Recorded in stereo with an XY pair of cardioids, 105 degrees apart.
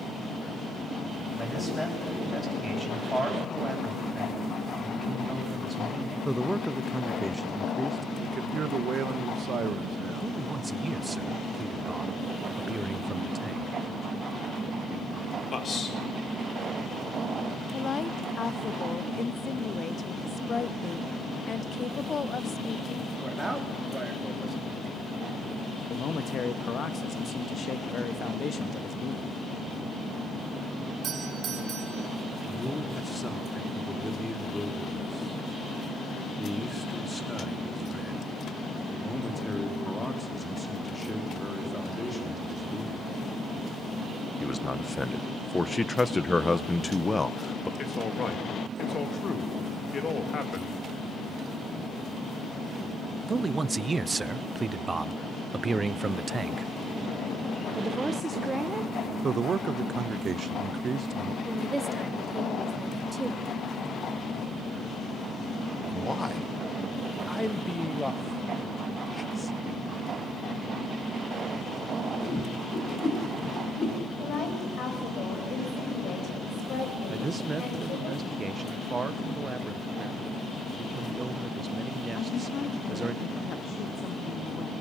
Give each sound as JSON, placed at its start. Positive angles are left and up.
{"t": 1.4, "sound": "a man speaking", "azimuth_deg": 0, "distance_m": 8.5}
{"t": 6.2, "sound": "a man speaking", "azimuth_deg": -5, "distance_m": 0.7}
{"t": 8.2, "sound": "a man speaking", "azimuth_deg": -60, "distance_m": 1.5}
{"t": 10.2, "sound": "a man speaking", "azimuth_deg": -25, "distance_m": 0.8}
{"t": 15.5, "sound": "a man speaking", "azimuth_deg": 35, "distance_m": 4.5}
{"t": 17.7, "sound": "a woman speaking", "azimuth_deg": 35, "distance_m": 0.7}
{"t": 23.2, "sound": "a man speaking", "azimuth_deg": -15, "distance_m": 4.5}
{"t": 25.9, "sound": "a man speaking", "azimuth_deg": 45, "distance_m": 1.8}
{"t": 31.0, "sound": "a doorbell", "azimuth_deg": -65, "distance_m": 3.0}
{"t": 32.5, "sound": "a man speaking", "azimuth_deg": 10, "distance_m": 3.5}
{"t": 38.9, "sound": "a man speaking", "azimuth_deg": 10, "distance_m": 4.0}
{"t": 44.4, "sound": "a man speaking", "azimuth_deg": 15, "distance_m": 1.5}
{"t": 47.8, "sound": "a man speaking", "azimuth_deg": 35, "distance_m": 3.5}
{"t": 53.3, "sound": "a man speaking", "azimuth_deg": -30, "distance_m": 0.8}
{"t": 57.8, "sound": "a woman speaking", "azimuth_deg": -25, "distance_m": 1.5}
{"t": 59.2, "sound": "a man speaking", "azimuth_deg": -50, "distance_m": 0.7}
{"t": 61.4, "sound": "a woman speaking", "azimuth_deg": -25, "distance_m": 2.5}
{"t": 65.9, "sound": "a man speaking", "azimuth_deg": 15, "distance_m": 3.0}
{"t": 67.3, "sound": "a man speaking", "azimuth_deg": 5, "distance_m": 0.9}
{"t": 72.2, "sound": "a whoosh", "azimuth_deg": 25, "distance_m": 6.0}
{"t": 74.2, "sound": "a woman speaking", "azimuth_deg": 55, "distance_m": 10.0}
{"t": 77.1, "sound": "a man speaking", "azimuth_deg": -40, "distance_m": 1.0}
{"t": 82.2, "sound": "a woman speaking", "azimuth_deg": 55, "distance_m": 2.0}